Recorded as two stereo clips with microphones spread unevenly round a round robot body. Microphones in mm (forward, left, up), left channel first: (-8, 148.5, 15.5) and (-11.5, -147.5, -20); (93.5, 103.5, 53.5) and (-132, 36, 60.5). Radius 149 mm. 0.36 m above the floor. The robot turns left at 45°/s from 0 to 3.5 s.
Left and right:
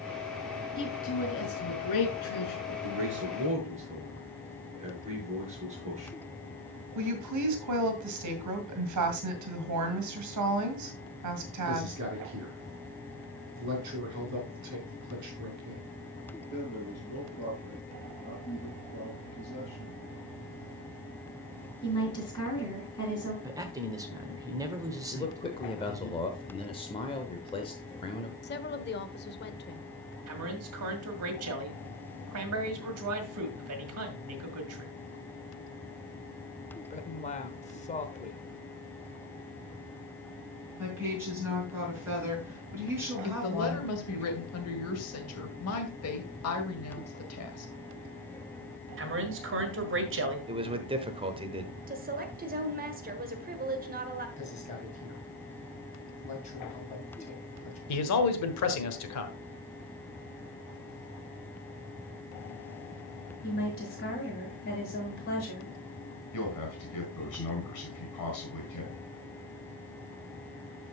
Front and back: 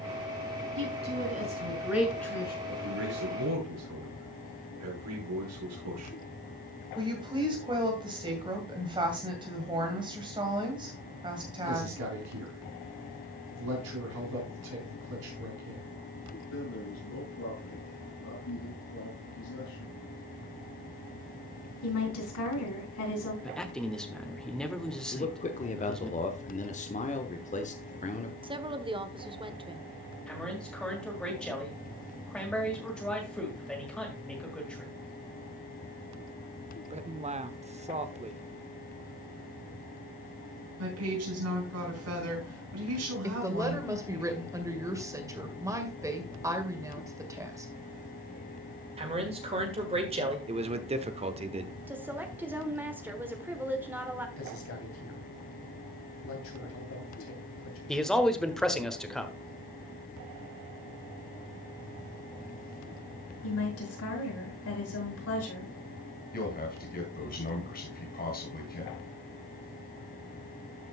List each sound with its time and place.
0.8 s a woman speaking: 165° left, 5 m; by 2.6 s 85° left, 5 m
2.7 s a man speaking: 120° right, 5 m; by 6.1 s 155° right, 5 m
7.0 s a woman speaking: 90° right, 2 m
11.7 s a man speaking: 140° right, 3 m
16.5 s a man speaking: 20° left, 6 m
21.8 s a woman speaking: 10° left, 3.5 m
23.4 s a man speaking: 60° right, 1.2 m
25.1 s a man speaking: 20° left, 0.9 m
28.4 s a woman speaking: 135° left, 1.0 m
30.3 s a man speaking: 65° right, 1.6 m
36.9 s a man speaking: 150° left, 0.9 m
40.8 s a woman speaking: 170° right, 4.5 m
43.2 s a woman speaking: 120° left, 2 m
49.0 s a man speaking: 105° right, 1.8 m
50.5 s a man speaking: 125° right, 0.9 m
51.9 s a woman speaking: 85° right, 1.3 m
54.4 s a man speaking: 20° left, 3 m
57.9 s a man speaking: 100° left, 1.4 m
63.4 s a woman speaking: 25° left, 6.5 m
66.3 s a man speaking: 60° left, 3 m